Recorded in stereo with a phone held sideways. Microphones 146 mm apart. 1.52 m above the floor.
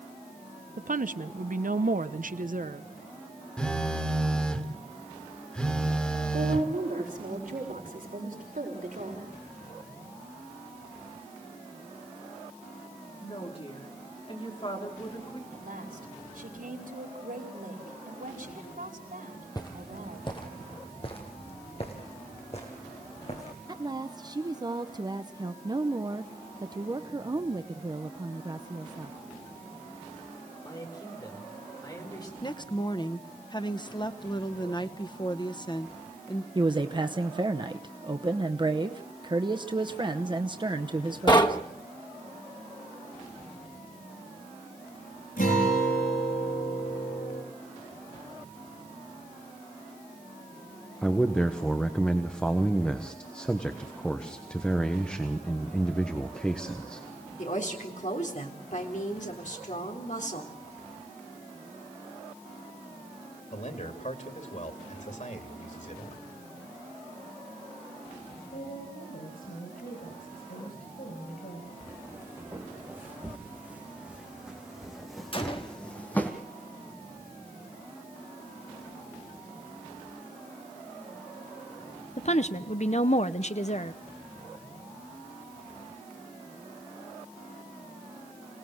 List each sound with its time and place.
0.8 s a woman speaking: 65° right (ahead or behind), 1.0 m
3.6 s a phone buzzing: 5° left (ahead or behind), 1.6 m
6.3 s a woman speaking: 70° right (ahead or behind), 5 m
13.2 s a woman speaking: 40° left (ahead or behind), 4.5 m
15.5 s a woman speaking: 80° right, 4.5 m
19.6 s footsteps: 25° left (ahead or behind), 2.5 m; by 23.6 s 50° left (ahead or behind), 5 m
23.7 s a woman speaking: 30° right (ahead or behind), 0.8 m
30.6 s a man speaking: 25° left (ahead or behind), 5 m
32.4 s a woman speaking: 30° left (ahead or behind), 1.0 m
36.5 s a man speaking: 35° right (ahead or behind), 0.9 m
41.3 s knocking: 30° left (ahead or behind), 1.3 m
45.4 s a guitar: 80° left, 9.5 m
51.0 s a man speaking: 5° left (ahead or behind), 1.2 m
57.4 s a woman speaking: 60° left (ahead or behind), 3.5 m
63.5 s a man speaking: 60° left (ahead or behind), 2.5 m
68.5 s a woman speaking: 75° left (ahead or behind), 7 m
71.8 s footsteps: 20° right (ahead or behind), 5 m; by 76.3 s 15° left (ahead or behind), 2.5 m
75.3 s a gunshot: 40° left (ahead or behind), 1.2 m
82.2 s a woman speaking: 50° left (ahead or behind), 0.8 m